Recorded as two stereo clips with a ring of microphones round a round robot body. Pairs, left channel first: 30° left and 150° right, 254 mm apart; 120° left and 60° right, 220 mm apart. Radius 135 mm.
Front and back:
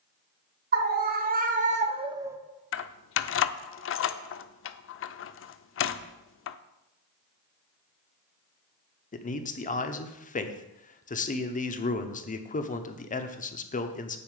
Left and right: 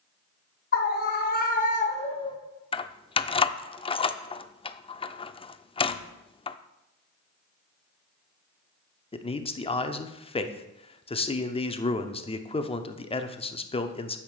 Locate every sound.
0.7 s a scream: 165° left, 1.8 m; by 2.4 s 145° left, 0.9 m
2.7 s keys jangling: 55° left, 0.6 m
9.1 s a man speaking: 70° left, 1.0 m